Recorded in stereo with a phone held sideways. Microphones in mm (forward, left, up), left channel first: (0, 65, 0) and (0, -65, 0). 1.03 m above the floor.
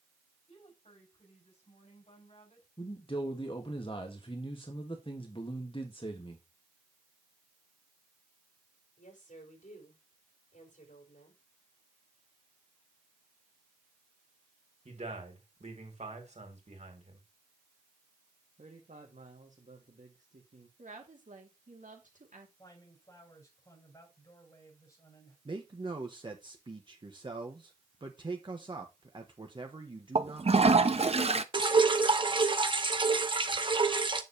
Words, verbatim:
You look very pretty this morning, Bun Rabbit. Wouldn't Dilworthy open his eyes if he knew some of the things Balloon did say to me? Yes, sir, we do, answered Old Man. He died, leaving five sons behind him. Thirty-five miles above the Big Sticky. Throughout his life, he loved to act. Flaming flowers clung about the doorway of this unen. Make no set speech yourselves, but take us up at whatever you do not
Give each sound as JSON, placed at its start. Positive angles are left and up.
{"t": 0.5, "sound": "a woman speaking", "side_deg": 55, "distance_m": 6.5}
{"t": 2.8, "sound": "a man speaking", "side_deg": 40, "distance_m": 1.4}
{"t": 9.0, "sound": "a woman speaking", "side_deg": 80, "distance_m": 5.0}
{"t": 14.8, "sound": "a man speaking", "side_deg": -60, "distance_m": 3.0}
{"t": 18.6, "sound": "a man speaking", "side_deg": -75, "distance_m": 1.7}
{"t": 20.8, "sound": "a woman speaking", "side_deg": -75, "distance_m": 2.5}
{"t": 22.6, "sound": "a man speaking", "side_deg": 25, "distance_m": 6.5}
{"t": 25.4, "sound": "a man speaking", "side_deg": -35, "distance_m": 1.1}
{"t": 30.1, "sound": "a toilet flushing", "side_deg": -50, "distance_m": 0.6}
{"t": 31.5, "sound": "dripping", "side_deg": -40, "distance_m": 0.7}